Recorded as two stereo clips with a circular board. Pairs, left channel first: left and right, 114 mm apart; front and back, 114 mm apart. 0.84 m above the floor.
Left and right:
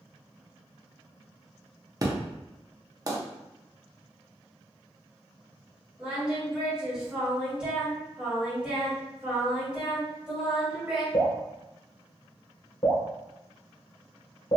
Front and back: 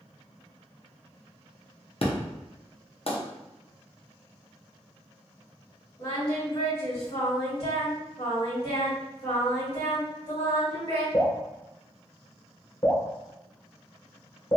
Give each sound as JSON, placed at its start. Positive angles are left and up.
{"t": 2.0, "sound": "an explosion", "azimuth_deg": -35, "distance_m": 0.6}
{"t": 6.0, "sound": "singing", "azimuth_deg": -10, "distance_m": 1.7}
{"t": 11.1, "sound": "dripping", "azimuth_deg": 50, "distance_m": 1.1}